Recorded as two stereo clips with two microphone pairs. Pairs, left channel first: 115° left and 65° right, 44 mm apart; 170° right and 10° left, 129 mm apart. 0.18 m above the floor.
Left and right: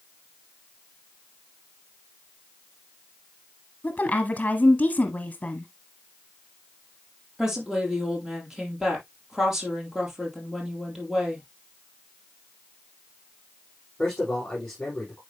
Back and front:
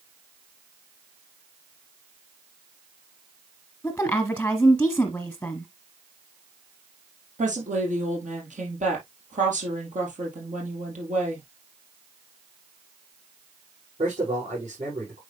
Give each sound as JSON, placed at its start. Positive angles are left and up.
{"t": 3.8, "sound": "a woman speaking", "azimuth_deg": 125, "distance_m": 1.2}
{"t": 7.4, "sound": "a woman speaking", "azimuth_deg": 15, "distance_m": 4.0}
{"t": 14.0, "sound": "a man speaking", "azimuth_deg": 30, "distance_m": 6.0}